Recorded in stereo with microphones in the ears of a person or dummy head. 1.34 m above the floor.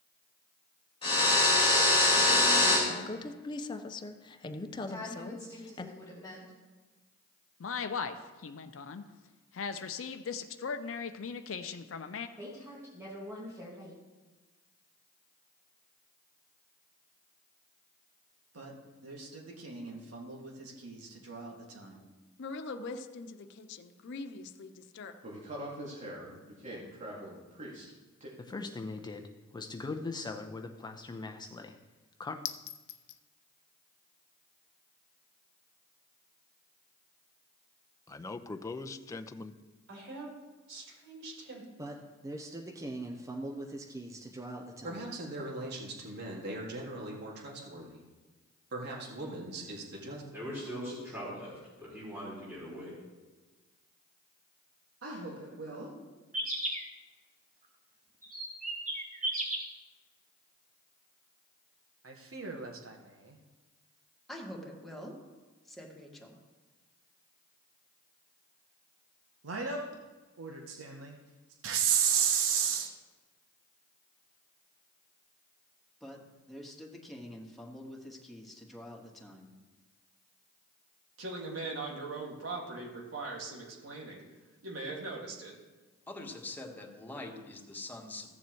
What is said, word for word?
Go to the police officer and you tell them Dad so. And what it meant. My wife, he went on, has received this extraordinary communication from a man. Great heart never won fair lady. But there stood the king and fumbled with his keys to draw out the time. Marilla whisked into the kitchen, grievously disturbed. When he cut off his hair, the king traveled the priest. The first thing they did was to go to the cellar where the plaster mass lay. Car I now propose, gentlemen. I have strange tip. But there stood the king and fumbled with his keys to draw out the time. Perhaps in their relations to men, they are generally more trustworthy. Perhaps woman's is the just. There was still some trouble left, but he wanted to get away. I hope it will. I fear lest I may. I hope it will, said Rachel. Line up, ordered Stanley. But there stood the king and fumbled with his keys to draw out the time. Killing a man on your own property requires some explaining. You may have noticed it. Others have said that light is the sun's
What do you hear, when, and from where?
1.0 s a drill: 35° left (ahead or behind), 3 m
2.9 s a woman speaking: 20° left (ahead or behind), 0.8 m
4.9 s a woman speaking: 25° left (ahead or behind), 3 m
7.6 s a man speaking: 65° left (ahead or behind), 0.7 m
12.4 s a woman speaking: 10° right (ahead or behind), 2.0 m
18.5 s a man speaking: 75° right (ahead or behind), 2 m
22.4 s a woman speaking: 65° left (ahead or behind), 0.9 m
25.2 s a man speaking: 35° right (ahead or behind), 2 m
28.4 s a man speaking: 25° left (ahead or behind), 0.7 m
32.5 s a clink: 70° left (ahead or behind), 0.7 m
38.1 s a man speaking: 15° left (ahead or behind), 0.5 m
39.9 s a woman speaking: 80° right, 4 m
41.8 s a man speaking: 20° right (ahead or behind), 0.6 m
44.8 s a man speaking: 65° right (ahead or behind), 2 m
50.3 s a man speaking: 5° right (ahead or behind), 4.5 m
55.0 s a woman speaking: 75° right (ahead or behind), 1.9 m
56.3 s a bird: 40° right (ahead or behind), 1.1 m
62.0 s a man speaking: 70° right (ahead or behind), 1.4 m
64.3 s a woman speaking: 5° right (ahead or behind), 1.8 m
69.4 s a man speaking: 70° right (ahead or behind), 0.9 m
71.6 s a hiss: 75° right (ahead or behind), 1.2 m
76.0 s a man speaking: centre (ahead or behind), 1.6 m
81.2 s a man speaking: 70° right (ahead or behind), 2 m
86.1 s a man speaking: 10° left (ahead or behind), 1.5 m